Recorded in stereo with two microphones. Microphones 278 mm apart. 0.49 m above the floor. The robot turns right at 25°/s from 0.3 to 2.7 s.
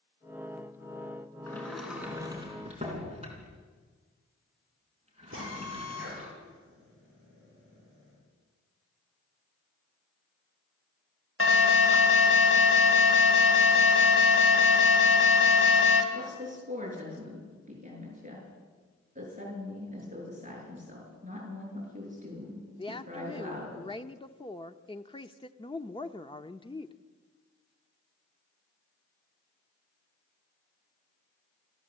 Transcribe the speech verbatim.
"What's this for, gentlemen?" began Mathieu. But suddenly, as though beside himself, not knowing what he was doing, The he cried afternoon, aloud, rainy before, increased it. No more there are indeed.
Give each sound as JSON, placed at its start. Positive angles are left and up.
{"t": 1.5, "sound": "a sliding door", "side_deg": 10, "distance_m": 4.5}
{"t": 5.3, "sound": "a drill", "side_deg": -45, "distance_m": 10.0}
{"t": 11.4, "sound": "an alarm", "side_deg": 45, "distance_m": 2.5}
{"t": 16.1, "sound": "a woman speaking", "side_deg": -25, "distance_m": 8.5}
{"t": 22.8, "sound": "a woman speaking", "side_deg": 20, "distance_m": 0.7}
{"t": 25.6, "sound": "a woman speaking", "side_deg": 20, "distance_m": 0.7}